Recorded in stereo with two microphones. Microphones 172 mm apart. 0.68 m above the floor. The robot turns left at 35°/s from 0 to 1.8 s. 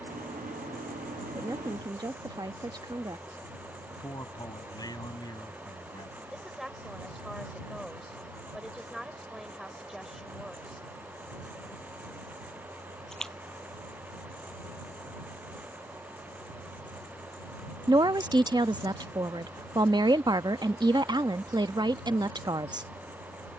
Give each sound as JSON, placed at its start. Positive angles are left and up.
{"t": 1.3, "sound": "a woman speaking", "side_deg": -20}
{"t": 3.9, "sound": "a man speaking", "side_deg": 25}
{"t": 6.3, "sound": "a woman speaking", "side_deg": 0}
{"t": 13.1, "sound": "a splash", "side_deg": 5}
{"t": 17.9, "sound": "a woman speaking", "side_deg": -25}